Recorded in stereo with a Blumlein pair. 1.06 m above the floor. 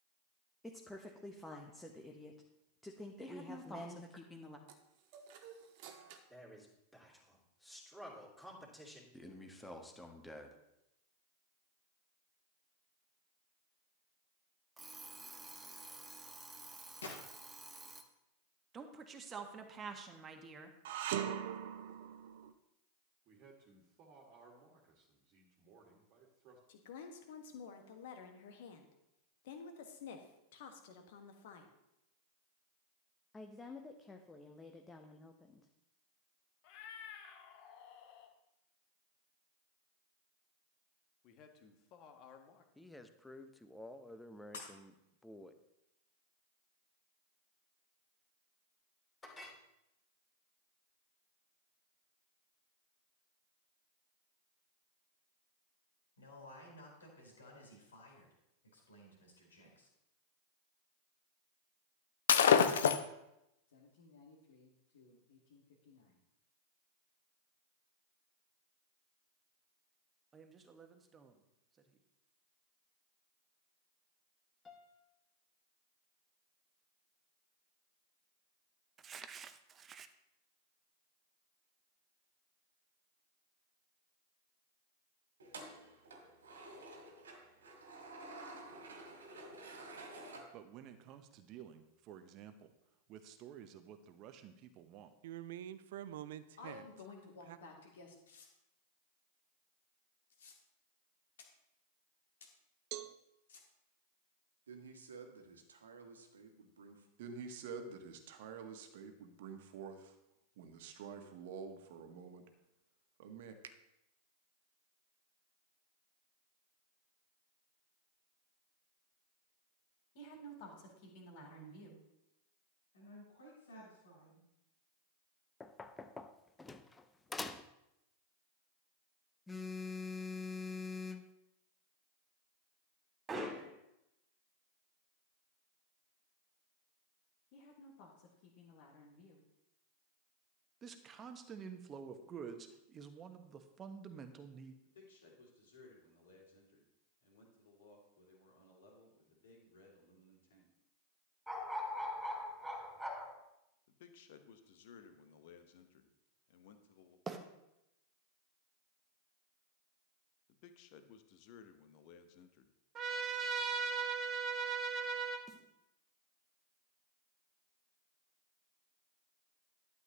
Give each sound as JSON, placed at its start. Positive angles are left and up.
{"t": 0.6, "sound": "a woman speaking", "azimuth_deg": 5, "distance_m": 1.1}
{"t": 3.2, "sound": "a woman speaking", "azimuth_deg": 10, "distance_m": 1.7}
{"t": 4.7, "sound": "a chime", "azimuth_deg": -45, "distance_m": 1.1}
{"t": 6.3, "sound": "a man speaking", "azimuth_deg": 0, "distance_m": 3.0}
{"t": 9.1, "sound": "a man speaking", "azimuth_deg": 5, "distance_m": 1.3}
{"t": 14.8, "sound": "an alarm clock", "azimuth_deg": -10, "distance_m": 1.2}
{"t": 17.0, "sound": "a gunshot", "azimuth_deg": 70, "distance_m": 3.0}
{"t": 18.7, "sound": "a woman speaking", "azimuth_deg": -20, "distance_m": 1.5}
{"t": 20.9, "sound": "dishes clattering", "azimuth_deg": -55, "distance_m": 0.6}
{"t": 23.2, "sound": "a man speaking", "azimuth_deg": -35, "distance_m": 1.8}
{"t": 26.7, "sound": "a woman speaking", "azimuth_deg": 55, "distance_m": 1.5}
{"t": 33.3, "sound": "a woman speaking", "azimuth_deg": 15, "distance_m": 0.8}
{"t": 36.6, "sound": "a cat meowing", "azimuth_deg": 45, "distance_m": 1.2}
{"t": 41.2, "sound": "a man speaking", "azimuth_deg": 40, "distance_m": 1.4}
{"t": 42.8, "sound": "a man speaking", "azimuth_deg": 5, "distance_m": 0.8}
{"t": 44.5, "sound": "breaking glass", "azimuth_deg": 60, "distance_m": 3.5}
{"t": 49.2, "sound": "a clink", "azimuth_deg": 15, "distance_m": 2.5}
{"t": 56.2, "sound": "a man speaking", "azimuth_deg": 70, "distance_m": 4.0}
{"t": 62.3, "sound": "breaking glass", "azimuth_deg": 60, "distance_m": 0.6}
{"t": 63.7, "sound": "a man speaking", "azimuth_deg": 65, "distance_m": 1.8}
{"t": 70.3, "sound": "a man speaking", "azimuth_deg": -20, "distance_m": 1.4}
{"t": 74.7, "sound": "a piano", "azimuth_deg": 15, "distance_m": 1.3}
{"t": 79.0, "sound": "crumpling", "azimuth_deg": -25, "distance_m": 0.6}
{"t": 85.4, "sound": "keys jangling", "azimuth_deg": -70, "distance_m": 1.9}
{"t": 90.5, "sound": "a man speaking", "azimuth_deg": -40, "distance_m": 0.8}
{"t": 95.2, "sound": "a man speaking", "azimuth_deg": -55, "distance_m": 0.6}
{"t": 96.6, "sound": "a woman speaking", "azimuth_deg": 60, "distance_m": 2.5}
{"t": 98.3, "sound": "tearing paper", "azimuth_deg": 65, "distance_m": 1.7}
{"t": 102.9, "sound": "a cowbell", "azimuth_deg": -40, "distance_m": 0.6}
{"t": 104.7, "sound": "a man speaking", "azimuth_deg": -70, "distance_m": 1.6}
{"t": 107.2, "sound": "a man speaking", "azimuth_deg": -55, "distance_m": 1.4}
{"t": 113.6, "sound": "a finger snap", "azimuth_deg": -65, "distance_m": 0.6}
{"t": 120.2, "sound": "a woman speaking", "azimuth_deg": 45, "distance_m": 3.0}
{"t": 122.9, "sound": "a woman speaking", "azimuth_deg": 65, "distance_m": 4.0}
{"t": 125.6, "sound": "knocking", "azimuth_deg": 10, "distance_m": 0.6}
{"t": 129.5, "sound": "a phone buzzing", "azimuth_deg": 10, "distance_m": 0.7}
{"t": 133.3, "sound": "hammering", "azimuth_deg": -20, "distance_m": 2.5}
{"t": 137.5, "sound": "a woman speaking", "azimuth_deg": 45, "distance_m": 1.7}
{"t": 140.8, "sound": "a man speaking", "azimuth_deg": -25, "distance_m": 1.2}
{"t": 144.8, "sound": "a man speaking", "azimuth_deg": 65, "distance_m": 3.5}
{"t": 151.5, "sound": "a dog barking", "azimuth_deg": 0, "distance_m": 3.5}
{"t": 153.9, "sound": "a man speaking", "azimuth_deg": 55, "distance_m": 1.1}
{"t": 157.3, "sound": "a bird", "azimuth_deg": -15, "distance_m": 1.1}
{"t": 160.5, "sound": "a man speaking", "azimuth_deg": 45, "distance_m": 0.9}
{"t": 162.9, "sound": "a trumpet", "azimuth_deg": -30, "distance_m": 1.3}
{"t": 165.5, "sound": "a snare drum", "azimuth_deg": -5, "distance_m": 1.8}